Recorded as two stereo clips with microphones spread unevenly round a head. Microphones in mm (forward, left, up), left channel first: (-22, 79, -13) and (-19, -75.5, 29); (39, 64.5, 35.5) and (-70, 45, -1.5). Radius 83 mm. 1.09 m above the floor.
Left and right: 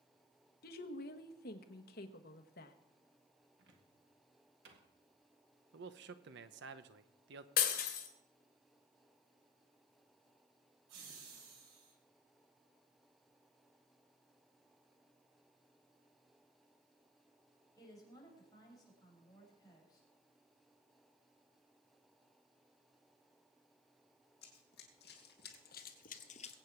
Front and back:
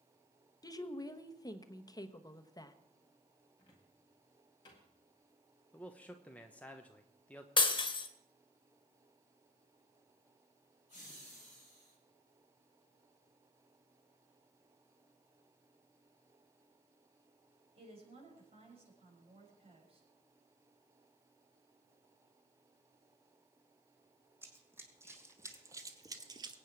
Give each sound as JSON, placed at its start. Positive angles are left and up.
{"t": 0.6, "sound": "a woman speaking", "azimuth_deg": 70, "distance_m": 1.1}
{"t": 3.6, "sound": "a cupboard door", "azimuth_deg": -60, "distance_m": 1.9}
{"t": 5.7, "sound": "a man speaking", "azimuth_deg": -80, "distance_m": 1.0}
{"t": 7.6, "sound": "breaking glass", "azimuth_deg": 50, "distance_m": 1.5}
{"t": 10.9, "sound": "laughter", "azimuth_deg": -85, "distance_m": 9.0}
{"t": 17.8, "sound": "a woman speaking", "azimuth_deg": 160, "distance_m": 6.0}
{"t": 24.4, "sound": "running footsteps", "azimuth_deg": 115, "distance_m": 3.5}